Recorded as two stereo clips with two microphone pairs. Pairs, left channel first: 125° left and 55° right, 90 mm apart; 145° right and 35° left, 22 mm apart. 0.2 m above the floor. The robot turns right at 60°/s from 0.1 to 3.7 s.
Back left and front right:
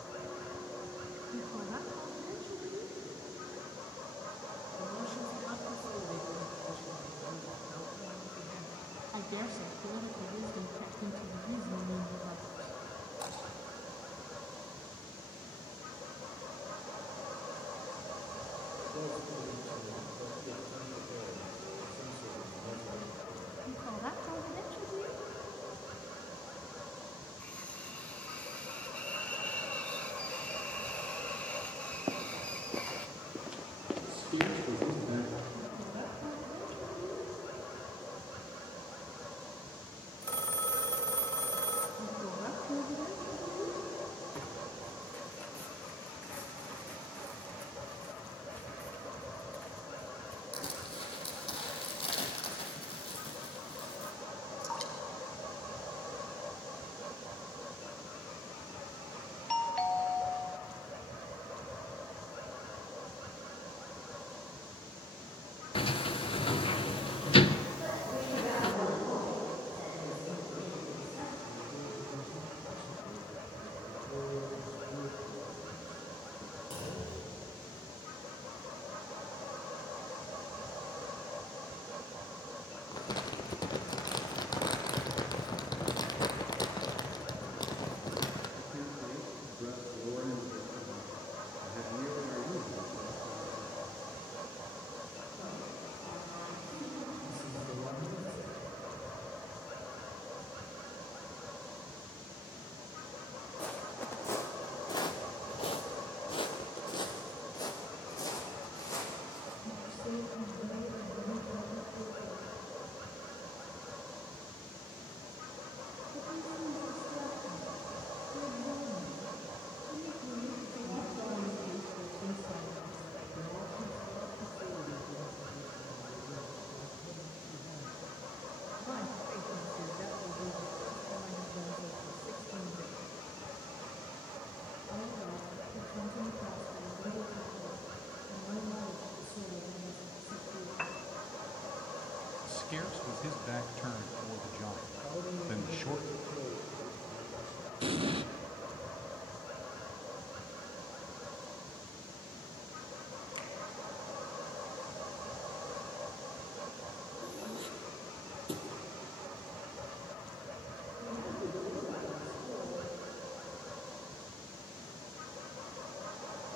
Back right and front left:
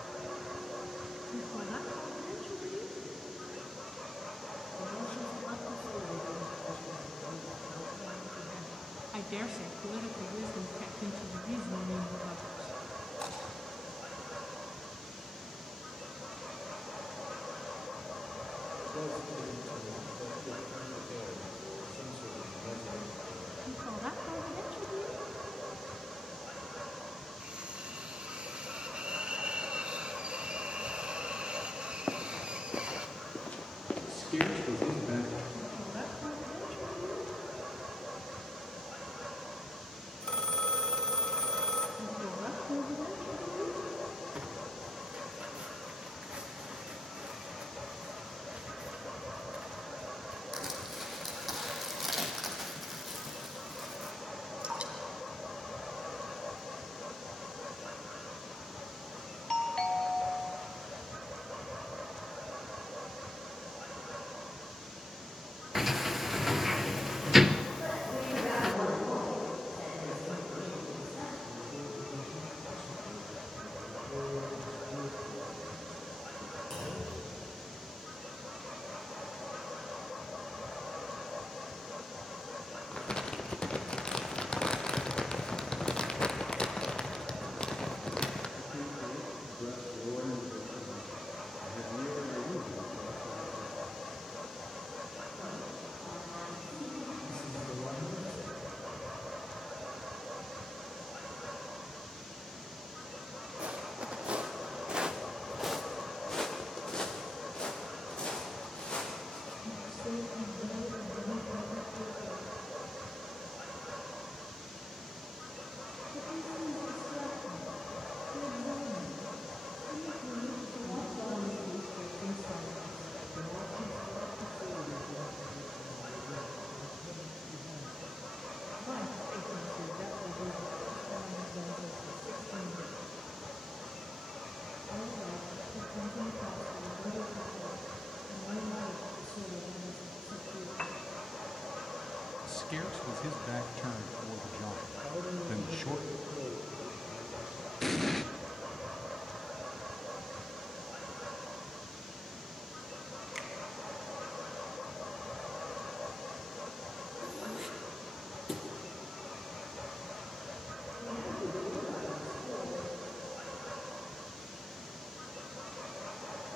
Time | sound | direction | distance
1.3 | a woman speaking | 135° right | 2 m
4.8 | a man speaking | 145° right | 3.5 m
9.1 | a woman speaking | 30° right | 2 m
13.2 | a splash | 95° right | 7.5 m
18.8 | a man speaking | 95° right | 6 m
23.7 | a woman speaking | 55° left | 1.6 m
27.4 | cutlery clinking | 50° left | 1.2 m
32.1 | running footsteps | 55° right | 0.9 m
34.1 | a man speaking | 65° right | 3 m
35.5 | a woman speaking | 70° right | 4 m
40.2 | a phone ringing | straight behind | 1.3 m
42.0 | a woman speaking | 55° left | 3 m
44.4 | tearing paper | 60° left | 3 m
50.5 | crushing | 125° left | 3 m
54.6 | dripping | 45° left | 2 m
59.5 | a doorbell | 160° right | 2 m
65.8 | a sliding door | 115° left | 0.8 m
67.8 | a woman speaking | 150° right | 9 m
71.4 | a man speaking | 155° left | 5.5 m
76.7 | a clunk | 150° left | 8.5 m
82.9 | crumpling | 170° left | 1.4 m
88.6 | a man speaking | 135° right | 3 m
95.3 | a woman speaking | 175° right | 9.5 m
97.2 | a man speaking | 105° right | 9 m
103.5 | footsteps | 50° left | 3 m
109.6 | a woman speaking | 145° left | 5 m
116.1 | a woman speaking | 100° right | 6 m
120.8 | a woman speaking | 140° right | 4.5 m
123.3 | a man speaking | 125° left | 3.5 m
128.8 | a woman speaking | 55° left | 3.5 m
134.9 | a woman speaking | 165° right | 3 m
140.8 | a piano | 150° right | 0.7 m
142.5 | a man speaking | 170° right | 1.0 m
145.0 | a man speaking | 65° left | 3.5 m
147.8 | an explosion | 60° right | 0.8 m
153.3 | a finger snap | 55° right | 2.5 m
157.2 | throat clearing | 40° right | 2 m
161.0 | a woman speaking | 105° right | 8.5 m